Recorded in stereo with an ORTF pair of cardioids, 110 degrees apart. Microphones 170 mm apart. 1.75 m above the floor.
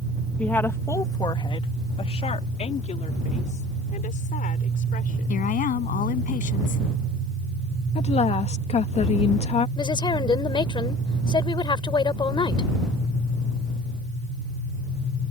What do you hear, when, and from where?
0.4 s a woman speaking: 5° left; by 5.3 s 50° left
5.3 s a woman speaking: 50° left
8.0 s a woman speaking: 40° left
9.8 s a woman speaking: 25° left